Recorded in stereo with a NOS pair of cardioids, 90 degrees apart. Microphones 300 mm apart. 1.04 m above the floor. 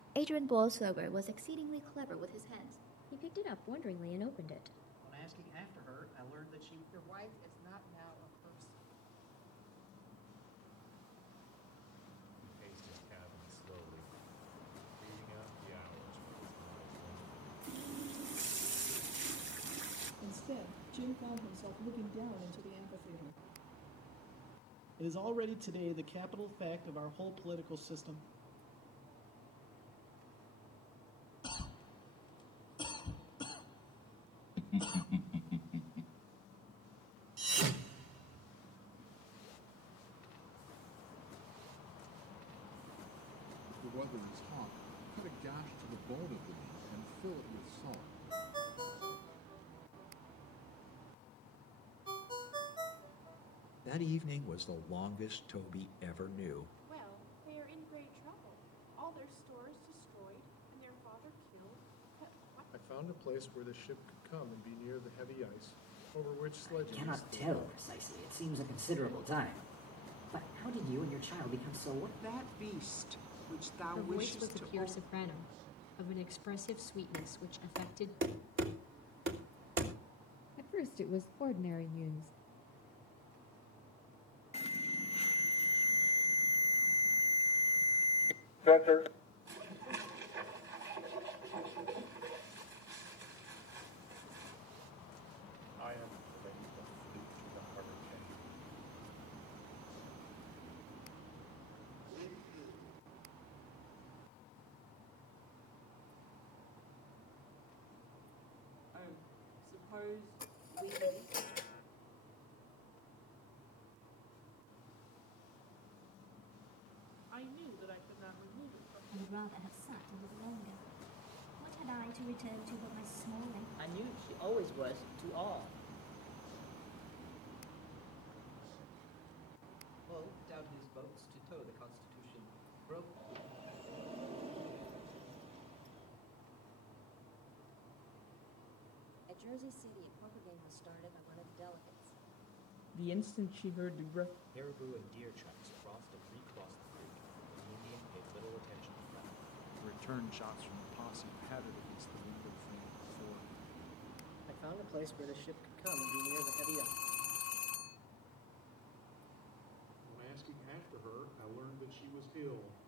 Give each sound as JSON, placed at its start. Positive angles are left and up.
{"t": 0.1, "sound": "a woman speaking", "azimuth_deg": 10, "distance_m": 0.5}
{"t": 3.1, "sound": "a woman speaking", "azimuth_deg": 35, "distance_m": 0.7}
{"t": 5.0, "sound": "a man speaking", "azimuth_deg": -55, "distance_m": 5.5}
{"t": 6.9, "sound": "a woman speaking", "azimuth_deg": -60, "distance_m": 3.5}
{"t": 12.4, "sound": "a man speaking", "azimuth_deg": -40, "distance_m": 5.0}
{"t": 17.6, "sound": "a running tap", "azimuth_deg": -40, "distance_m": 1.4}
{"t": 20.2, "sound": "a woman speaking", "azimuth_deg": -30, "distance_m": 8.0}
{"t": 25.0, "sound": "a man speaking", "azimuth_deg": -20, "distance_m": 1.5}
{"t": 31.4, "sound": "a cough", "azimuth_deg": 15, "distance_m": 1.6}
{"t": 34.6, "sound": "laughter", "azimuth_deg": 20, "distance_m": 1.4}
{"t": 37.4, "sound": "a thud", "azimuth_deg": -60, "distance_m": 1.6}
{"t": 43.7, "sound": "a man speaking", "azimuth_deg": -35, "distance_m": 1.1}
{"t": 48.3, "sound": "a ringtone", "azimuth_deg": -15, "distance_m": 1.7}
{"t": 53.9, "sound": "a man speaking", "azimuth_deg": 40, "distance_m": 1.2}
{"t": 56.9, "sound": "a woman speaking", "azimuth_deg": -65, "distance_m": 3.0}
{"t": 62.7, "sound": "a man speaking", "azimuth_deg": 60, "distance_m": 1.3}
{"t": 66.7, "sound": "a man speaking", "azimuth_deg": -20, "distance_m": 2.5}
{"t": 72.2, "sound": "a woman speaking", "azimuth_deg": -5, "distance_m": 2.5}
{"t": 74.0, "sound": "a woman speaking", "azimuth_deg": 60, "distance_m": 1.2}
{"t": 77.1, "sound": "knocking", "azimuth_deg": -40, "distance_m": 3.0}
{"t": 80.6, "sound": "a woman speaking", "azimuth_deg": 30, "distance_m": 0.6}
{"t": 84.5, "sound": "an alarm", "azimuth_deg": 20, "distance_m": 0.8}
{"t": 89.5, "sound": "dishes clattering", "azimuth_deg": -35, "distance_m": 4.5}
{"t": 95.8, "sound": "a man speaking", "azimuth_deg": -50, "distance_m": 4.5}
{"t": 102.1, "sound": "a blender", "azimuth_deg": -65, "distance_m": 1.7}
{"t": 108.9, "sound": "a woman speaking", "azimuth_deg": -50, "distance_m": 7.0}
{"t": 110.4, "sound": "a chime", "azimuth_deg": 30, "distance_m": 1.0}
{"t": 117.3, "sound": "a woman speaking", "azimuth_deg": -65, "distance_m": 2.5}
{"t": 119.1, "sound": "a woman speaking", "azimuth_deg": -30, "distance_m": 6.5}
{"t": 123.8, "sound": "a man speaking", "azimuth_deg": -55, "distance_m": 3.0}
{"t": 130.1, "sound": "a man speaking", "azimuth_deg": -55, "distance_m": 5.0}
{"t": 133.2, "sound": "a sliding door", "azimuth_deg": -20, "distance_m": 1.3}
{"t": 139.3, "sound": "a woman speaking", "azimuth_deg": -45, "distance_m": 2.0}
{"t": 142.9, "sound": "a woman speaking", "azimuth_deg": 40, "distance_m": 0.8}
{"t": 144.5, "sound": "a man speaking", "azimuth_deg": -20, "distance_m": 3.0}
{"t": 149.8, "sound": "a man speaking", "azimuth_deg": 60, "distance_m": 0.8}
{"t": 154.5, "sound": "a man speaking", "azimuth_deg": -45, "distance_m": 2.0}
{"t": 155.9, "sound": "a phone ringing", "azimuth_deg": 50, "distance_m": 0.9}
{"t": 160.1, "sound": "a man speaking", "azimuth_deg": -45, "distance_m": 8.5}